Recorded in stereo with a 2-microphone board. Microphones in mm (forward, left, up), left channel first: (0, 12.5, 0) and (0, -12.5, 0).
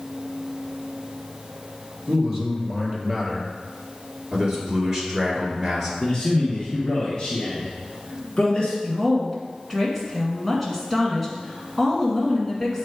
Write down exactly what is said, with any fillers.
Dualism, mind and matter. Or this bluish draggled mass. Then assuming the heroic, she ended. From this... Behold, Drakeskin, much astonished, all alone in the big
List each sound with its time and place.
2.1 s a man speaking: 10° right (ahead or behind), 3 m
4.3 s a man speaking: 15° right (ahead or behind), 3 m
6.0 s a man speaking: 30° left (ahead or behind), 1.5 m
8.8 s a woman speaking: centre (ahead or behind), 2.0 m